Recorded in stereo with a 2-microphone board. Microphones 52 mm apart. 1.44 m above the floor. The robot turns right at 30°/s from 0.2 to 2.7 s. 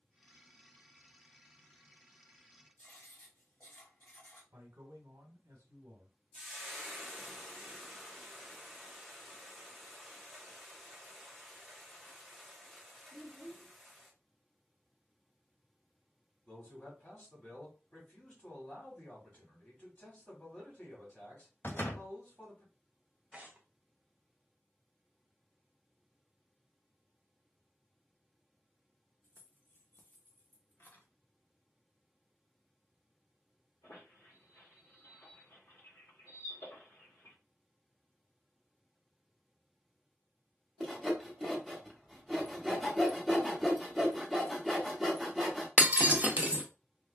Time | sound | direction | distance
2.8 | writing | 45° left (ahead or behind) | 2.0 m
4.5 | a man speaking | 80° right | 1.4 m
6.3 | frying | 5° left (ahead or behind) | 0.9 m
13.1 | a child speaking | 20° left (ahead or behind) | 0.8 m
16.5 | a man speaking | 35° left (ahead or behind) | 1.9 m
21.6 | a door slam | 45° left (ahead or behind) | 0.5 m
23.3 | tearing paper | 25° right (ahead or behind) | 0.5 m
29.2 | keys jangling | 40° left (ahead or behind) | 0.7 m
33.8 | a squeak | 75° left (ahead or behind) | 2 m
40.8 | sawing | 5° left (ahead or behind) | 1.0 m
45.8 | breaking glass | 30° right (ahead or behind) | 0.5 m